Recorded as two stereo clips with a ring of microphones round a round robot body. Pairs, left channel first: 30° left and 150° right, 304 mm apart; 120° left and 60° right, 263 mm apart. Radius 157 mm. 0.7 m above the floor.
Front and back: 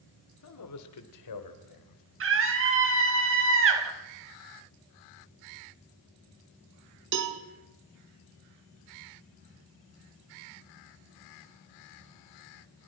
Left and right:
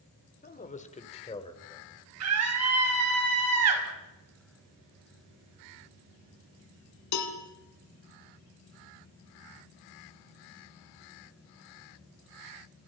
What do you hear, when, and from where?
0.4 s a man speaking: 65° left, 3 m; by 2.0 s 45° left, 4.5 m
2.2 s a scream: 100° right, 6 m
7.1 s a cowbell: 155° left, 2.5 m